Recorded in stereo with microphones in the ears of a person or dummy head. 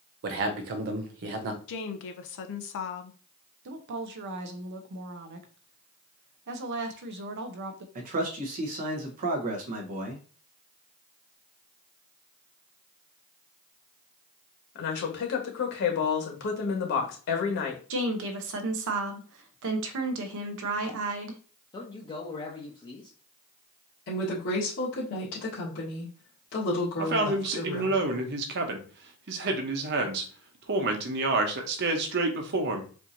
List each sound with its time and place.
0.2 s a man speaking: 45° right (ahead or behind), 0.6 m
1.7 s a woman speaking: 55° left (ahead or behind), 0.6 m
3.6 s a woman speaking: 65° right (ahead or behind), 0.7 m
8.0 s a man speaking: 50° right (ahead or behind), 1.0 m
14.8 s a woman speaking: 55° left (ahead or behind), 1.3 m
17.9 s a woman speaking: 75° right (ahead or behind), 0.8 m
21.7 s a man speaking: 15° left (ahead or behind), 0.7 m
24.1 s a woman speaking: 70° left (ahead or behind), 1.6 m
27.0 s a man speaking: 50° right (ahead or behind), 0.9 m